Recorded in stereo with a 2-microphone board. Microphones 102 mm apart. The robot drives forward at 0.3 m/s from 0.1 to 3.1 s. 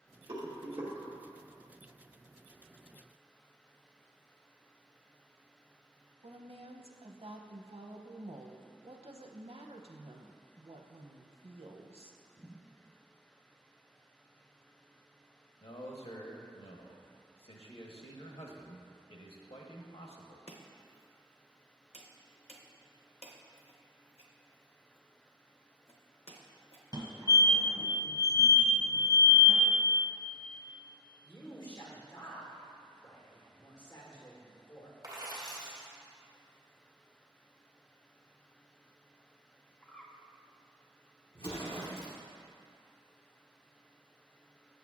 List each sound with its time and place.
0.3 s a rattle: 60° right (ahead or behind), 1.3 m; by 1.1 s 65° right (ahead or behind), 1.2 m
6.2 s a woman speaking: 70° right (ahead or behind), 0.5 m
12.4 s a thud: 55° left (ahead or behind), 1.3 m
15.6 s a man speaking: 75° left (ahead or behind), 0.9 m
20.5 s chopping: 85° left, 0.7 m
26.9 s a fire alarm: 40° right (ahead or behind), 1.3 m
31.2 s a man speaking: 50° left (ahead or behind), 1.7 m
35.0 s a dropped coin: 35° right (ahead or behind), 2 m
39.8 s a bird: 10° left (ahead or behind), 0.6 m
41.4 s an explosion: 65° left (ahead or behind), 1.2 m